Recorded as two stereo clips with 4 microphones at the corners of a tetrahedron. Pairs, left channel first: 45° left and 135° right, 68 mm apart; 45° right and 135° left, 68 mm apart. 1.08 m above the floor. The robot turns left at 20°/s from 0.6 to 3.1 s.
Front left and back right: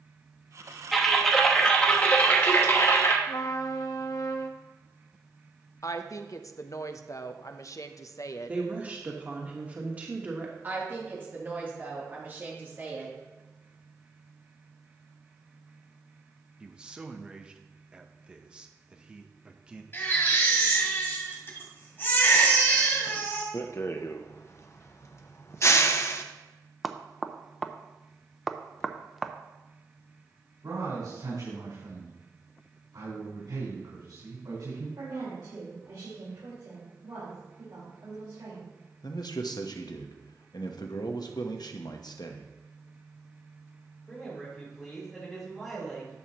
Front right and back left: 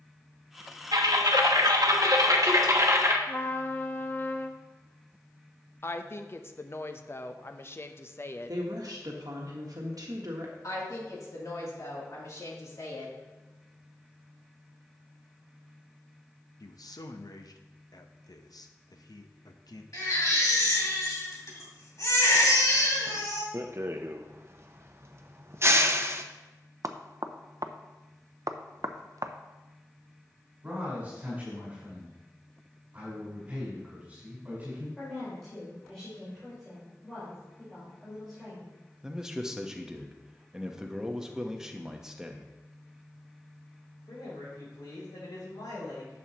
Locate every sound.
0.9 s typing on a keyboard: 130° left, 1.1 m; by 3.2 s 90° left, 1.1 m
3.3 s a trumpet: 10° left, 0.7 m
5.8 s a woman speaking: 5° left, 0.6 m
8.5 s a woman speaking: 155° left, 1.3 m
10.6 s a woman speaking: 80° right, 2.5 m
16.6 s a man speaking: 60° right, 0.8 m
19.9 s a baby crying: 10° right, 2.5 m
23.5 s a rattle: 90° left, 0.6 m
26.8 s knocking: 135° left, 0.5 m
30.6 s a man speaking: 160° right, 4.5 m
35.0 s a woman speaking: 125° right, 4 m
39.0 s a man speaking: 55° left, 0.9 m
44.1 s a man speaking: 40° right, 3.5 m